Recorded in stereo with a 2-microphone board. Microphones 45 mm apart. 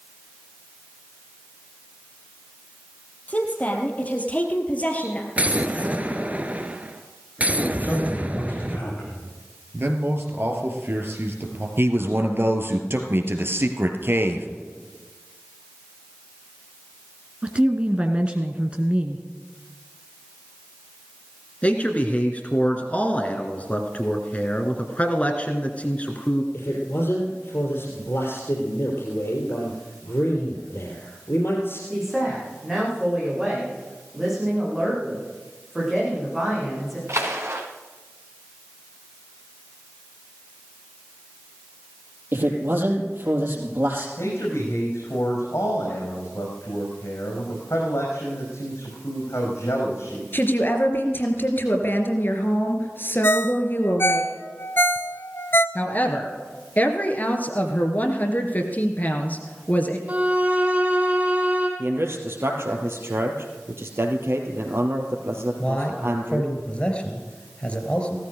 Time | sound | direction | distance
3.3 | a woman speaking | 35° left (ahead or behind) | 3 m
5.4 | an explosion | 30° right (ahead or behind) | 0.9 m
7.8 | a man speaking | 35° left (ahead or behind) | 8 m
9.7 | a man speaking | 50° right (ahead or behind) | 3 m
11.8 | a man speaking | 55° right (ahead or behind) | 2 m
17.4 | a woman speaking | 25° right (ahead or behind) | 1.2 m
21.6 | a man speaking | 30° left (ahead or behind) | 1.8 m
26.5 | a man speaking | 55° left (ahead or behind) | 3 m
31.9 | a woman speaking | 5° right (ahead or behind) | 9.5 m
37.1 | a splash | 70° right (ahead or behind) | 3.5 m
42.3 | a man speaking | 55° right (ahead or behind) | 4 m
44.2 | a man speaking | 75° left (ahead or behind) | 5 m
50.3 | a woman speaking | 50° left (ahead or behind) | 2.5 m
53.2 | a ringtone | 55° left (ahead or behind) | 0.7 m
55.8 | a woman speaking | 40° left (ahead or behind) | 1.7 m
60.1 | a violin | 35° right (ahead or behind) | 3.5 m
61.8 | a man speaking | 65° right (ahead or behind) | 2.5 m
65.6 | a man speaking | 25° left (ahead or behind) | 2.5 m